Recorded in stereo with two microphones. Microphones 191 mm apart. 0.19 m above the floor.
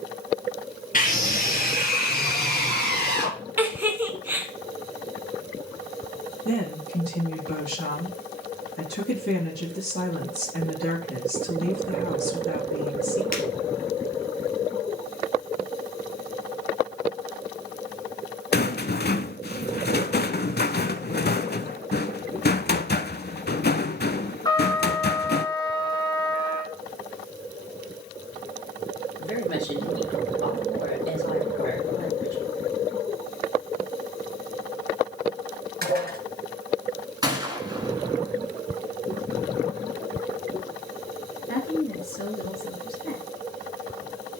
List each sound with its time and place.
0.9 s a scream: 50° left (ahead or behind), 2.5 m; by 3.4 s 60° left (ahead or behind), 4.5 m
3.6 s a giggle: 10° right (ahead or behind), 0.9 m
6.5 s a woman speaking: 65° left (ahead or behind), 6.5 m
13.3 s breaking glass: 50° left (ahead or behind), 2.5 m
18.5 s a rattle: 60° left (ahead or behind), 0.5 m
24.4 s a trumpet: 20° left (ahead or behind), 2.0 m
29.2 s a woman speaking: 70° left (ahead or behind), 7 m
35.8 s dishes clattering: 55° right (ahead or behind), 1.7 m
37.2 s a gunshot: 20° right (ahead or behind), 1.6 m
41.5 s a woman speaking: 55° left (ahead or behind), 2.5 m